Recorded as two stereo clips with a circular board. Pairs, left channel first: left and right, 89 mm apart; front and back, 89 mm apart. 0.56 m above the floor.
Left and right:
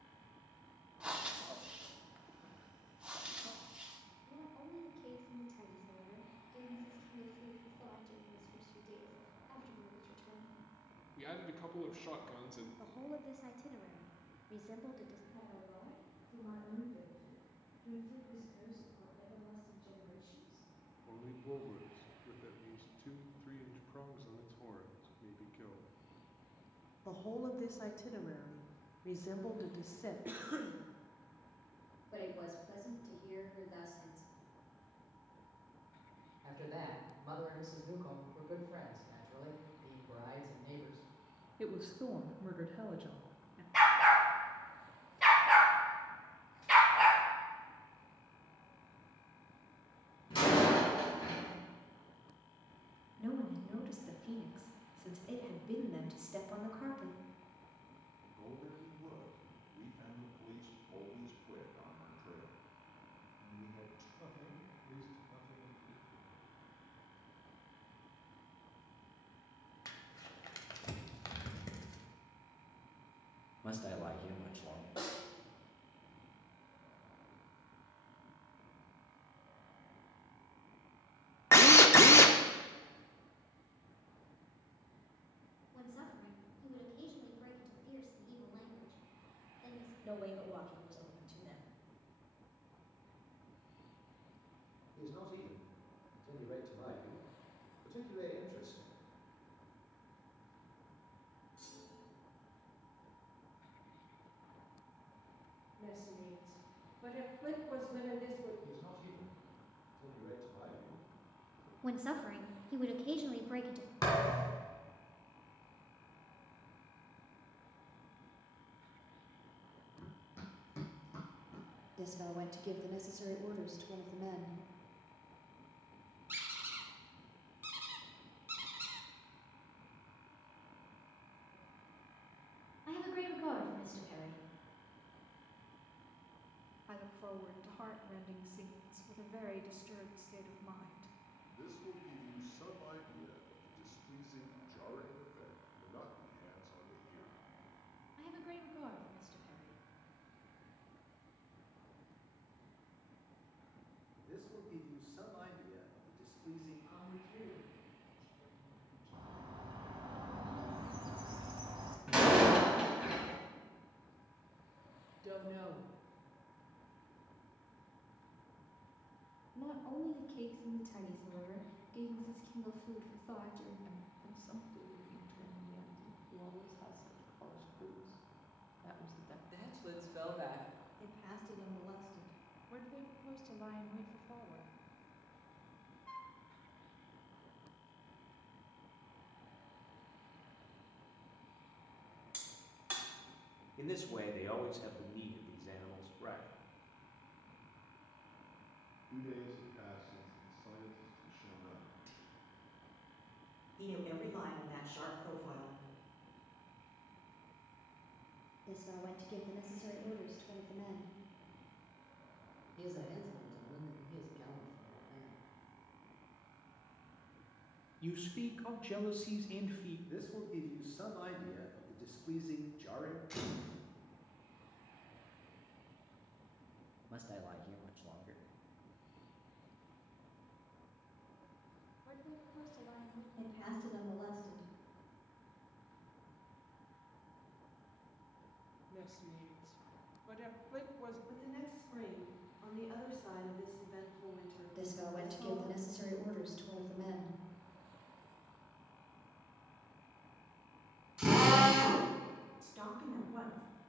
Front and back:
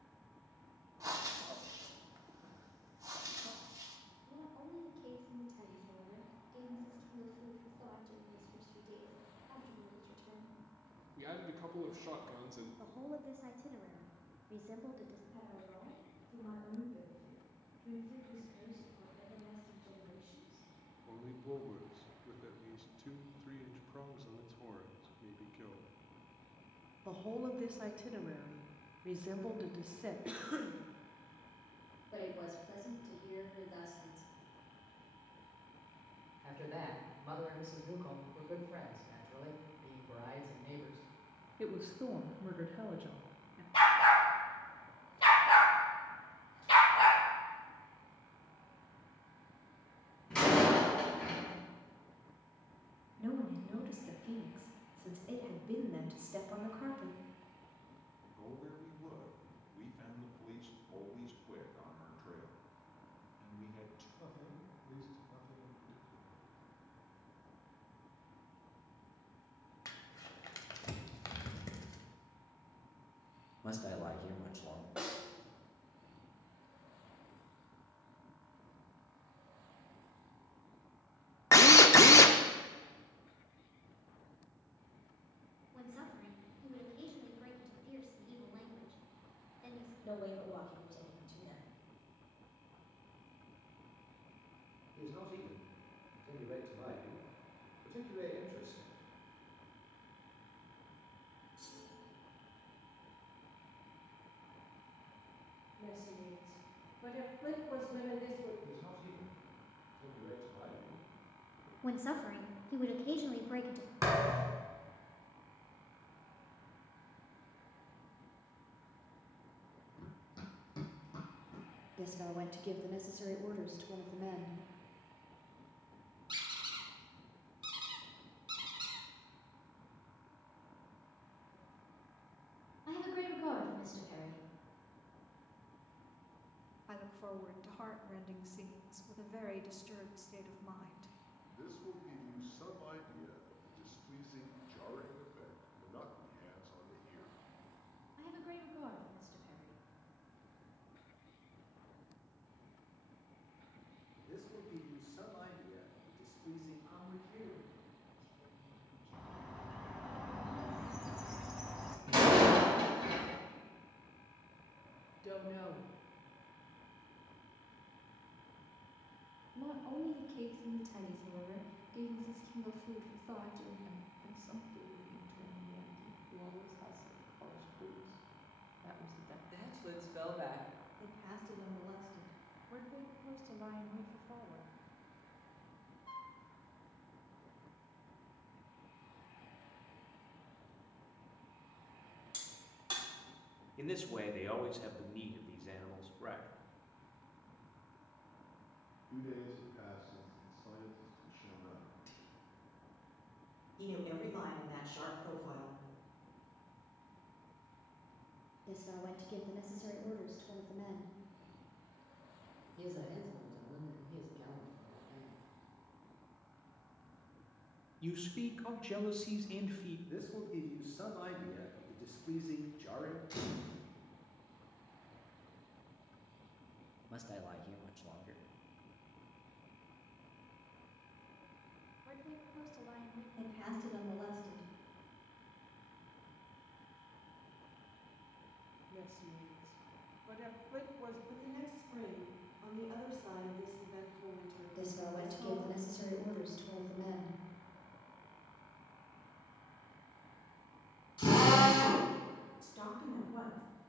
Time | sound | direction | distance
1.0 | breathing | 165° right | 0.8 m
4.3 | a woman speaking | 170° left | 2.5 m
11.2 | a man speaking | 170° left | 0.9 m
12.8 | a woman speaking | 175° right | 0.6 m
15.3 | a woman speaking | 100° left | 3 m
21.1 | a man speaking | 105° left | 0.7 m
27.1 | a woman speaking | 115° left | 0.7 m
30.2 | a cough | 125° right | 0.8 m
32.1 | a woman speaking | 45° left | 3.5 m
36.4 | a man speaking | 120° right | 3 m
41.6 | a woman speaking | 145° right | 0.7 m
43.7 | a dog barking | 5° right | 2.5 m
50.3 | a door slam | 80° left | 3.5 m
53.2 | a woman speaking | 155° right | 1.2 m
58.4 | a man speaking | 95° right | 1.5 m
64.2 | a man speaking | 15° left | 2.5 m
69.8 | crumpling | 45° left | 0.7 m
73.6 | a man speaking | 30° left | 1.0 m
75.0 | a snare drum | 100° left | 2 m
81.5 | a drill | 40° left | 0.5 m
85.7 | a woman speaking | 105° left | 2 m
90.0 | a woman speaking | 10° right | 2.5 m
95.0 | a man speaking | 120° left | 3 m
101.6 | a clunk | 165° left | 3.5 m
105.8 | a woman speaking | 10° right | 1.6 m
108.6 | a man speaking | 130° left | 3.5 m
111.8 | a woman speaking | 25° right | 0.6 m
114.0 | a thud | 130° left | 2 m
120.0 | running footsteps | 20° left | 1.3 m
122.0 | a woman speaking | 120° right | 1.0 m
126.3 | a squeak | 155° right | 0.8 m
132.9 | a woman speaking | 25° left | 1.8 m
136.9 | a woman speaking | 95° right | 0.6 m
141.5 | a man speaking | 65° left | 1.1 m
148.2 | a woman speaking | 165° right | 1.2 m
154.2 | a man speaking | 20° right | 1.6 m
156.8 | a woman speaking | 110° left | 2.5 m
159.1 | a bird | 100° right | 1.2 m
162.1 | a door slam | 170° right | 2.5 m
165.2 | a woman speaking | 45° right | 1.2 m
169.6 | a woman speaking | 145° left | 1.4 m
173.8 | a woman speaking | 140° left | 0.9 m
179.5 | a man speaking | 135° right | 1.3 m
181.0 | a woman speaking | 175° right | 2 m
182.7 | a woman speaking | 165° left | 0.8 m
186.1 | a flute | 15° left | 0.6 m
192.3 | a crack | 160° right | 1.7 m
193.8 | a man speaking | 75° left | 0.9 m
199.1 | a man speaking | 20° right | 1.5 m
202.1 | whispering | 40° right | 1.2 m
203.8 | a man speaking | 35° left | 3 m
208.7 | a woman speaking | 40° left | 0.8 m
212.8 | a man speaking | 170° left | 3.5 m
218.0 | a man speaking | 60° left | 0.6 m
220.1 | a man speaking | 40° left | 0.8 m
223.3 | a camera shutter | 5° left | 1.3 m
227.1 | a man speaking | 80° right | 0.6 m
232.1 | a woman speaking | 95° left | 1.0 m
233.4 | a woman speaking | 95° left | 3 m
238.9 | a woman speaking | straight behind | 0.8 m
241.3 | a woman speaking | 160° left | 2.5 m
244.8 | a woman speaking | 5° right | 2 m
251.2 | a drill | 10° right | 3.5 m
252.6 | a woman speaking | straight ahead | 2.5 m